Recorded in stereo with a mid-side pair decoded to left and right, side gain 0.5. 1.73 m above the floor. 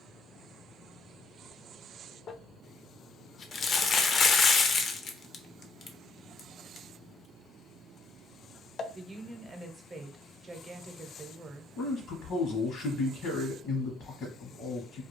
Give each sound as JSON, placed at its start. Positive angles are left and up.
{"t": 2.3, "sound": "crumpling", "azimuth_deg": 45, "distance_m": 0.5}
{"t": 8.9, "sound": "a woman speaking", "azimuth_deg": -25, "distance_m": 0.7}
{"t": 11.8, "sound": "a man speaking", "azimuth_deg": 65, "distance_m": 1.0}